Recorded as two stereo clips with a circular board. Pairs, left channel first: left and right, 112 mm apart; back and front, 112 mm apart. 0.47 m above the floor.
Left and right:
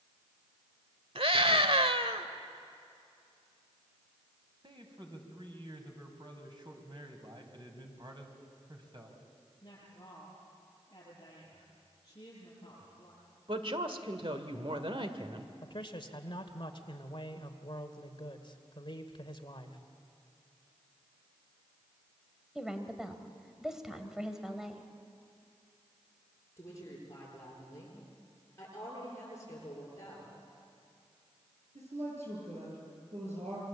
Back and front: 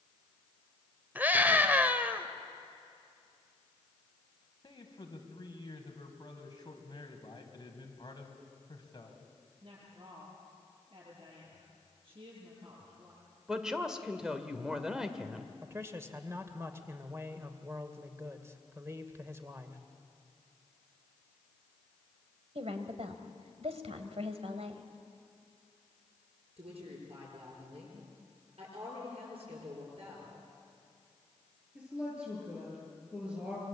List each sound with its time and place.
1.1 s a scream: 70° right, 1.6 m
4.6 s a man speaking: 130° right, 3.5 m
9.6 s a woman speaking: 35° left, 8.5 m
13.5 s a woman speaking: 85° right, 1.8 m
15.6 s a man speaking: 60° left, 2 m
22.6 s a woman speaking: 5° right, 2.5 m
26.6 s a woman speaking: 30° left, 9.5 m
31.8 s a woman speaking: 80° right, 10 m